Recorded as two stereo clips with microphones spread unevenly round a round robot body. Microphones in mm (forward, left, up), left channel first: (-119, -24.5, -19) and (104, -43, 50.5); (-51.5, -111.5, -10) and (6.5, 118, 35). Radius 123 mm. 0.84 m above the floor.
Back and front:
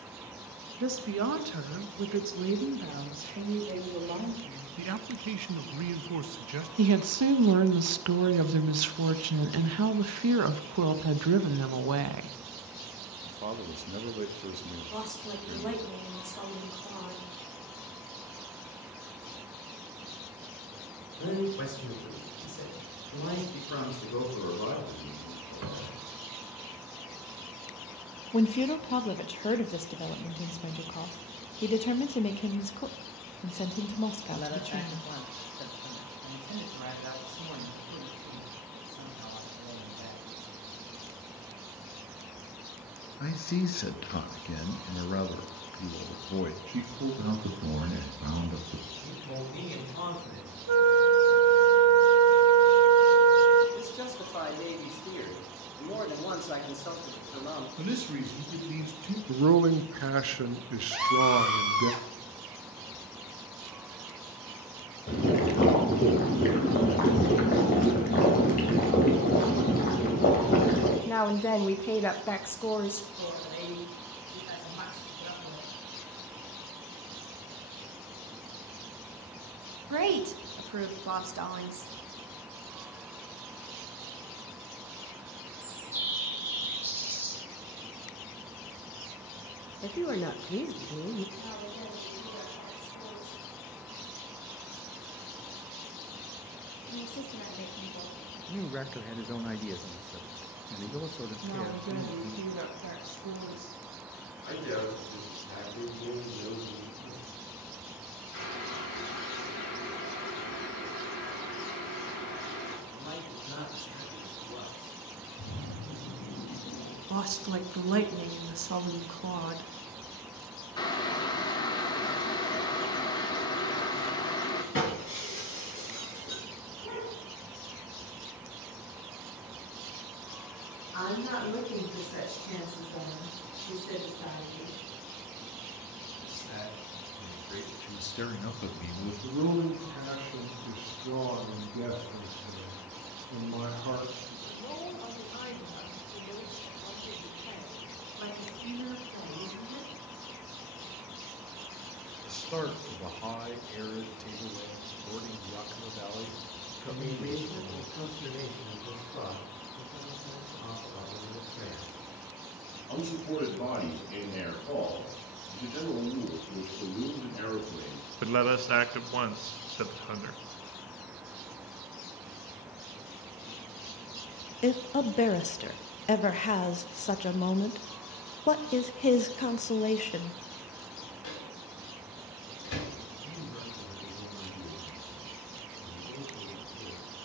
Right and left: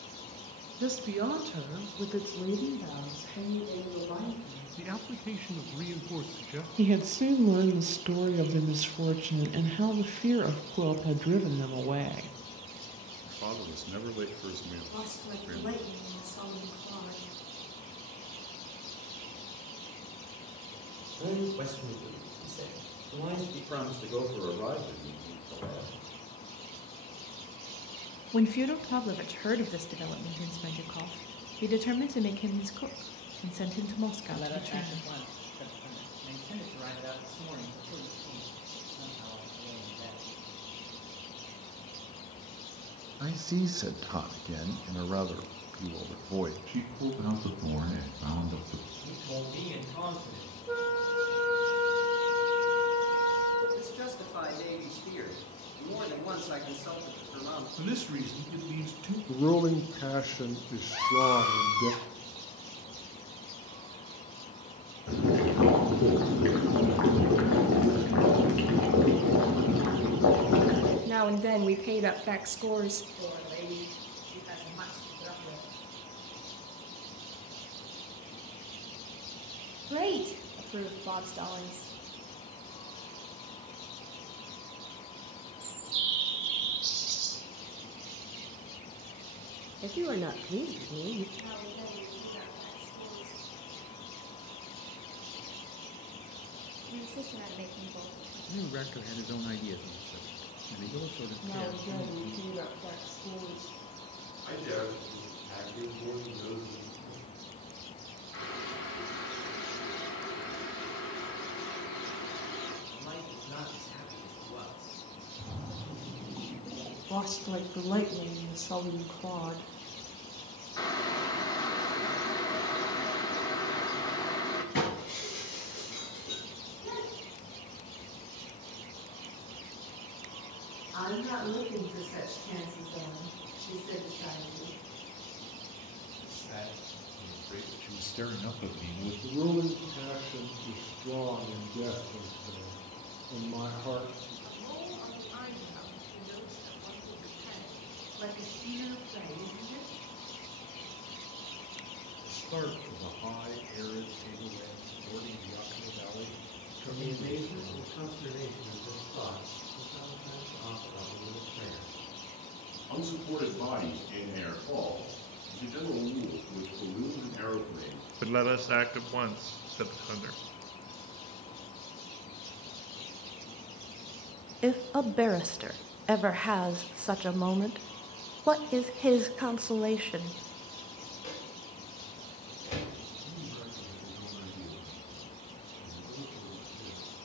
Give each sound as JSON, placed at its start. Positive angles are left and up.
{"t": 0.8, "sound": "a woman speaking", "azimuth_deg": 40, "distance_m": 1.1}
{"t": 4.8, "sound": "a man speaking", "azimuth_deg": -15, "distance_m": 0.5}
{"t": 6.8, "sound": "a woman speaking", "azimuth_deg": 10, "distance_m": 0.6}
{"t": 13.3, "sound": "a man speaking", "azimuth_deg": 65, "distance_m": 0.7}
{"t": 14.9, "sound": "a woman speaking", "azimuth_deg": -105, "distance_m": 2.0}
{"t": 21.2, "sound": "a man speaking", "azimuth_deg": 140, "distance_m": 2.0}
{"t": 23.5, "sound": "a man speaking", "azimuth_deg": 180, "distance_m": 2.0}
{"t": 25.6, "sound": "a cupboard door", "azimuth_deg": -30, "distance_m": 0.9}
{"t": 28.3, "sound": "a woman speaking", "azimuth_deg": -135, "distance_m": 0.8}
{"t": 34.3, "sound": "a man speaking", "azimuth_deg": -150, "distance_m": 0.8}
{"t": 36.2, "sound": "a man speaking", "azimuth_deg": 10, "distance_m": 1.4}
{"t": 43.2, "sound": "a man speaking", "azimuth_deg": 155, "distance_m": 0.7}
{"t": 46.7, "sound": "a man speaking", "azimuth_deg": 45, "distance_m": 1.1}
{"t": 49.0, "sound": "a man speaking", "azimuth_deg": -145, "distance_m": 5.5}
{"t": 50.7, "sound": "a flute", "azimuth_deg": -5, "distance_m": 2.0}
{"t": 53.7, "sound": "a man speaking", "azimuth_deg": -115, "distance_m": 2.5}
{"t": 57.8, "sound": "a man speaking", "azimuth_deg": 55, "distance_m": 1.6}
{"t": 59.3, "sound": "a man speaking", "azimuth_deg": -35, "distance_m": 0.6}
{"t": 60.9, "sound": "a scream", "azimuth_deg": -95, "distance_m": 2.5}
{"t": 65.1, "sound": "boiling", "azimuth_deg": -130, "distance_m": 2.5}
{"t": 71.0, "sound": "a woman speaking", "azimuth_deg": 120, "distance_m": 0.8}
{"t": 73.2, "sound": "a woman speaking", "azimuth_deg": 30, "distance_m": 3.0}
{"t": 79.9, "sound": "a woman speaking", "azimuth_deg": 0, "distance_m": 0.9}
{"t": 85.6, "sound": "a bird", "azimuth_deg": 80, "distance_m": 1.3}
{"t": 89.8, "sound": "a woman speaking", "azimuth_deg": 160, "distance_m": 0.7}
{"t": 91.3, "sound": "a woman speaking", "azimuth_deg": -125, "distance_m": 6.5}
{"t": 96.9, "sound": "a woman speaking", "azimuth_deg": 135, "distance_m": 1.3}
{"t": 98.5, "sound": "a man speaking", "azimuth_deg": -110, "distance_m": 0.6}
{"t": 101.4, "sound": "a woman speaking", "azimuth_deg": -35, "distance_m": 0.9}
{"t": 104.4, "sound": "a man speaking", "azimuth_deg": -145, "distance_m": 6.0}
{"t": 108.3, "sound": "boiling", "azimuth_deg": -145, "distance_m": 4.0}
{"t": 112.8, "sound": "a man speaking", "azimuth_deg": -150, "distance_m": 5.5}
{"t": 115.4, "sound": "a splash", "azimuth_deg": 170, "distance_m": 1.3}
{"t": 117.1, "sound": "a woman speaking", "azimuth_deg": -35, "distance_m": 1.1}
{"t": 120.8, "sound": "boiling", "azimuth_deg": -155, "distance_m": 1.1}
{"t": 124.7, "sound": "breaking glass", "azimuth_deg": -150, "distance_m": 7.0}
{"t": 130.9, "sound": "a woman speaking", "azimuth_deg": -140, "distance_m": 5.5}
{"t": 136.2, "sound": "a man speaking", "azimuth_deg": -155, "distance_m": 4.5}
{"t": 137.8, "sound": "a man speaking", "azimuth_deg": -155, "distance_m": 1.1}
{"t": 139.2, "sound": "a man speaking", "azimuth_deg": 0, "distance_m": 1.3}
{"t": 144.4, "sound": "a woman speaking", "azimuth_deg": -120, "distance_m": 2.0}
{"t": 148.2, "sound": "a woman speaking", "azimuth_deg": 30, "distance_m": 2.5}
{"t": 152.2, "sound": "a man speaking", "azimuth_deg": -110, "distance_m": 1.3}
{"t": 156.8, "sound": "a man speaking", "azimuth_deg": -140, "distance_m": 7.0}
{"t": 162.9, "sound": "a man speaking", "azimuth_deg": -130, "distance_m": 6.0}
{"t": 168.2, "sound": "a man speaking", "azimuth_deg": 30, "distance_m": 0.5}
{"t": 174.6, "sound": "a woman speaking", "azimuth_deg": 170, "distance_m": 0.6}
{"t": 181.2, "sound": "a microwave", "azimuth_deg": -165, "distance_m": 3.5}
{"t": 183.2, "sound": "a man speaking", "azimuth_deg": -100, "distance_m": 3.5}